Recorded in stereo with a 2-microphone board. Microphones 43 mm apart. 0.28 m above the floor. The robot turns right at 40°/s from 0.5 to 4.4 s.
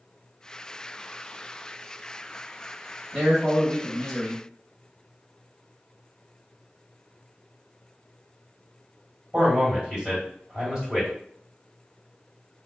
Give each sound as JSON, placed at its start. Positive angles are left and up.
{"t": 3.1, "sound": "a man speaking", "side_deg": -10, "distance_m": 1.0}
{"t": 9.3, "sound": "a man speaking", "side_deg": -20, "distance_m": 1.8}